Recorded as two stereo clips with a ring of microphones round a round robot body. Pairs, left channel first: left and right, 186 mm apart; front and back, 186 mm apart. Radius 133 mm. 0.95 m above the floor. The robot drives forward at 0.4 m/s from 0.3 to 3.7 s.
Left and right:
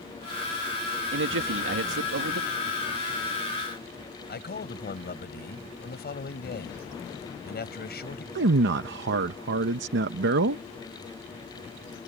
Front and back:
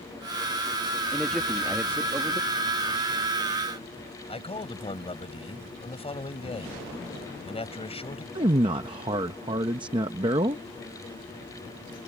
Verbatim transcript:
In a jiffy, I had slipped over the... I called upon Rubberdee on the following day, and after a short... I'm not hard-hearted, Snap Barrel.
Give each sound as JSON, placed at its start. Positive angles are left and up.
{"t": 1.1, "sound": "a man speaking", "azimuth_deg": -85}
{"t": 4.3, "sound": "a man speaking", "azimuth_deg": 60}
{"t": 8.3, "sound": "a man speaking", "azimuth_deg": -110}